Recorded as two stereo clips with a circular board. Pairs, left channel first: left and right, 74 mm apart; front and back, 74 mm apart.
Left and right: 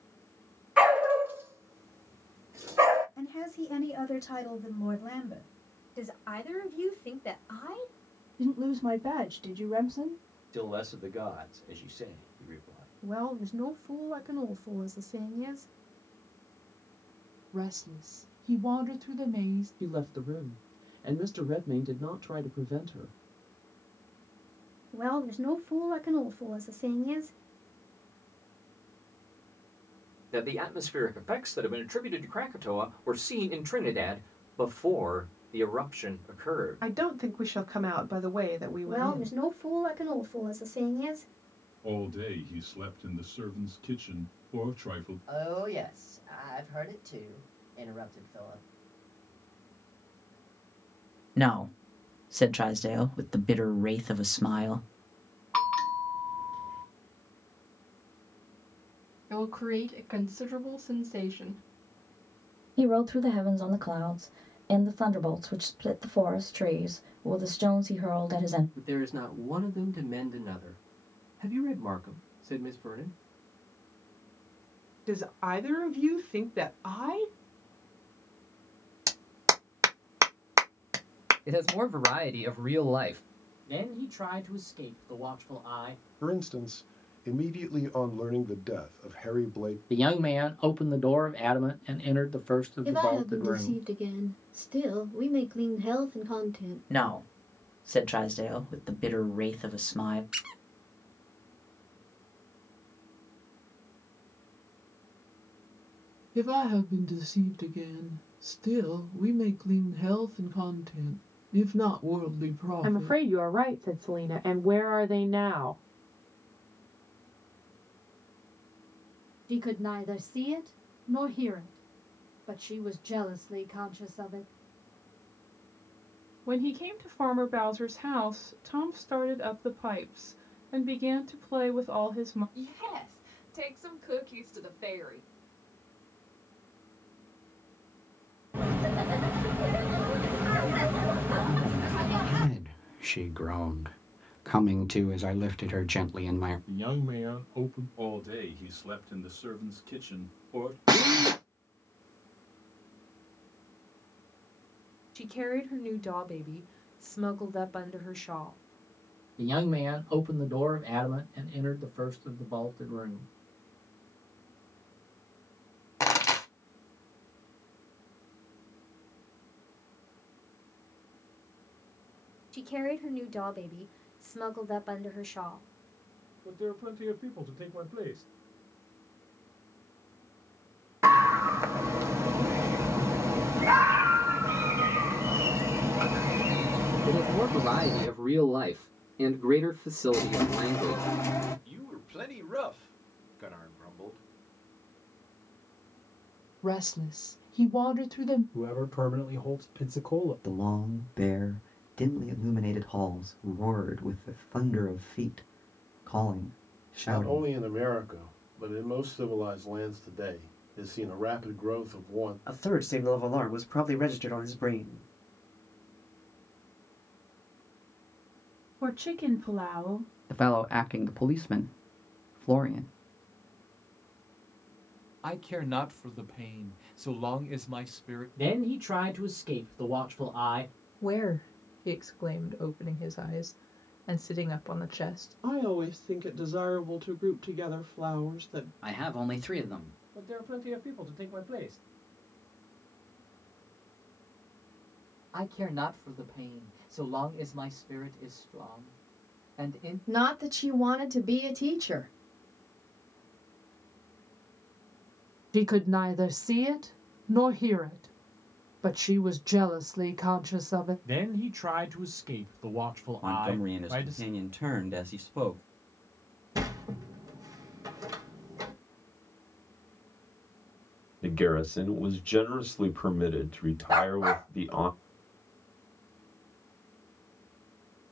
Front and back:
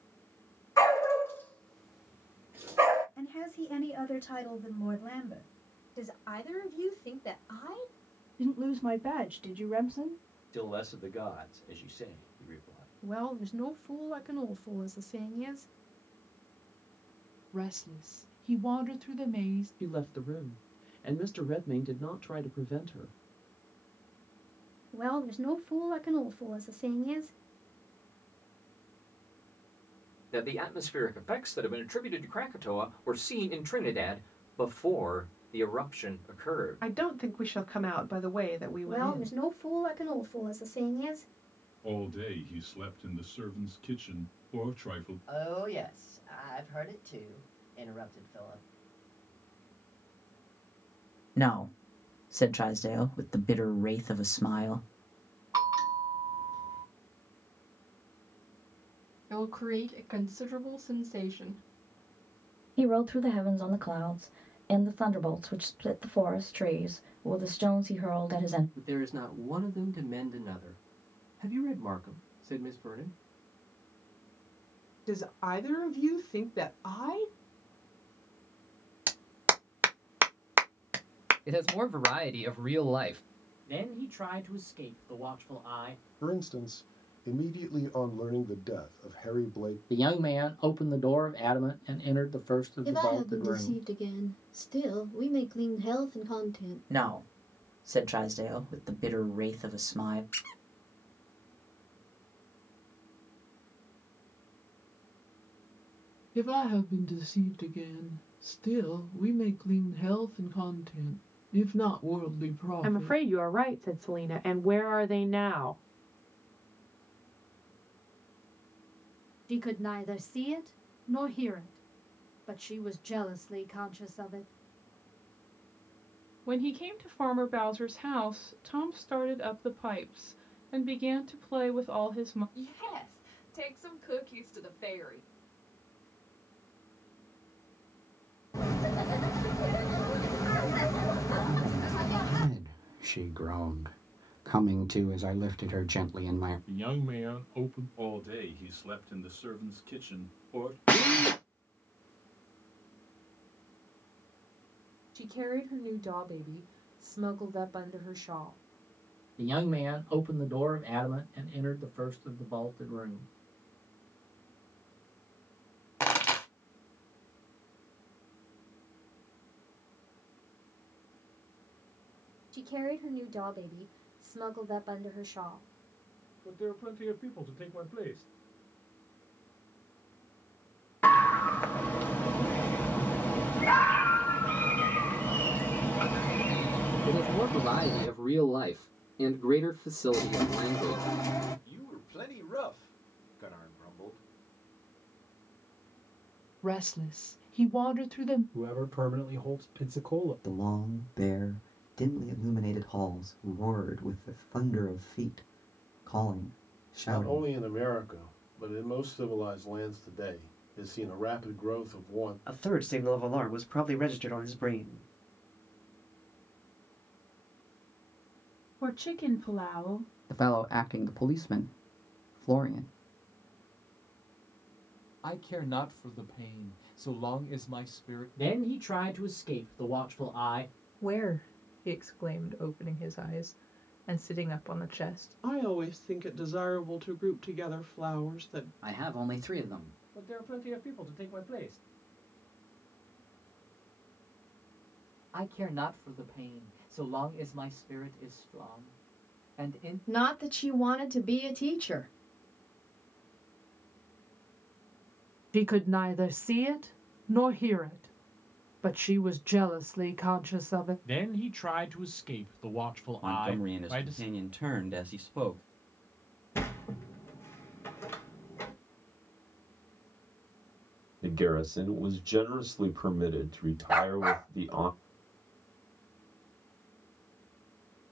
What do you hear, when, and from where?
0.8 s a dog barking: 20° right, 0.7 m; by 3.1 s 135° right, 1.0 m
3.2 s a woman speaking: 55° left, 0.9 m
6.0 s a woman speaking: 35° left, 1.1 m
8.4 s a woman speaking: 110° right, 1.1 m
10.5 s a man speaking: 50° right, 1.2 m
13.0 s a woman speaking: 90° right, 0.5 m
17.5 s a woman speaking: 100° right, 0.7 m
19.8 s a woman speaking: 75° right, 1.0 m
24.9 s a woman speaking: 115° right, 0.8 m
30.3 s a man speaking: 50° right, 1.4 m
36.8 s a woman speaking: 65° right, 1.0 m
38.9 s a woman speaking: 45° right, 1.5 m
41.8 s a man speaking: 90° right, 1.2 m
45.3 s a woman speaking: 65° right, 1.6 m
51.4 s a man speaking: 5° right, 0.6 m
55.5 s a bell: 165° left, 1.0 m
59.3 s a woman speaking: 140° right, 1.3 m
62.8 s a woman speaking: 110° right, 1.1 m
68.8 s a man speaking: 135° right, 1.3 m
75.1 s a woman speaking: 20° right, 0.9 m
79.1 s a clap: 120° right, 0.6 m
81.5 s a man speaking: 115° right, 0.6 m
83.7 s a man speaking: 120° right, 1.4 m
86.2 s a man speaking: 10° left, 0.6 m
89.9 s a man speaking: 15° left, 0.7 m
92.8 s a woman speaking: 20° right, 1.0 m
96.9 s a man speaking: 160° left, 0.9 m
100.3 s a squeak: 20° right, 0.6 m
106.3 s a woman speaking: 60° right, 0.7 m
112.8 s a woman speaking: 90° right, 0.9 m
119.5 s a woman speaking: 85° right, 1.1 m
126.5 s a woman speaking: 115° right, 0.8 m
132.6 s a woman speaking: 55° right, 1.6 m
138.5 s laughter: 30° right, 0.6 m
141.5 s a man speaking: straight behind, 0.6 m
146.7 s a man speaking: 110° right, 0.7 m
148.0 s a man speaking: 125° right, 1.4 m
150.9 s a drill: 70° right, 0.9 m
155.2 s a woman speaking: 175° left, 0.8 m
159.4 s a man speaking: 115° right, 1.8 m
166.0 s a pop: 50° left, 1.1 m
172.5 s a woman speaking: 175° left, 0.8 m
176.4 s a man speaking: 65° right, 1.3 m
181.0 s a scream: 55° right, 0.8 m
187.1 s a man speaking: 25° right, 1.3 m
190.1 s a squeak: 40° left, 0.6 m
191.7 s a man speaking: straight ahead, 1.0 m
196.6 s a woman speaking: 75° left, 0.7 m
198.5 s a man speaking: 145° left, 0.5 m
200.4 s a man speaking: 25° left, 1.1 m
207.1 s a man speaking: 50° right, 1.7 m
212.5 s a man speaking: 70° left, 0.9 m
218.8 s a woman speaking: 35° right, 0.8 m
220.3 s a man speaking: 20° left, 0.5 m
225.2 s a man speaking: 5° right, 0.6 m
228.4 s a man speaking: 30° right, 1.0 m
231.0 s a woman speaking: 55° left, 0.6 m
235.4 s a woman speaking: 85° right, 1.1 m
238.8 s a man speaking: 175° right, 0.9 m
240.2 s a man speaking: 60° right, 1.2 m
245.3 s a man speaking: 125° right, 1.2 m
250.1 s a woman speaking: 70° right, 1.1 m
255.5 s a woman speaking: 120° right, 0.5 m
261.1 s a man speaking: 75° right, 0.7 m
263.2 s a man speaking: 125° right, 0.8 m
266.6 s a sliding door: 55° right, 0.6 m
271.2 s a man speaking: 160° left, 0.9 m
273.9 s a dog barking: 105° right, 1.9 m